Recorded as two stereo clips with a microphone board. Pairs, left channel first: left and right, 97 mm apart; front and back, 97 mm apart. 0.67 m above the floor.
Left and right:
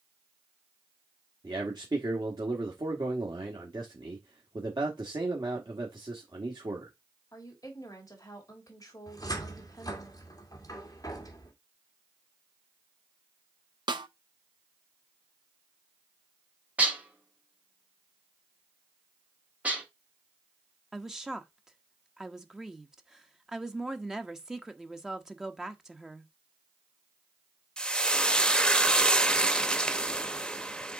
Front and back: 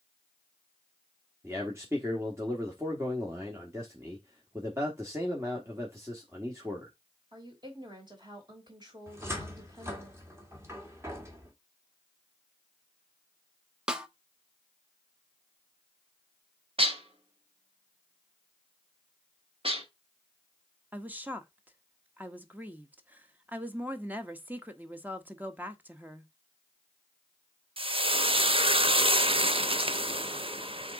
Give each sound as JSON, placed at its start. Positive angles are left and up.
{"t": 1.4, "sound": "a man speaking", "azimuth_deg": -120, "distance_m": 1.2}
{"t": 7.3, "sound": "a woman speaking", "azimuth_deg": 145, "distance_m": 3.5}
{"t": 9.1, "sound": "a cupboard door", "azimuth_deg": 125, "distance_m": 1.6}
{"t": 13.9, "sound": "a snare drum", "azimuth_deg": -100, "distance_m": 0.7}
{"t": 16.8, "sound": "dishes clattering", "azimuth_deg": -165, "distance_m": 1.9}
{"t": 20.9, "sound": "a woman speaking", "azimuth_deg": -160, "distance_m": 0.7}
{"t": 27.8, "sound": "frying", "azimuth_deg": 170, "distance_m": 0.6}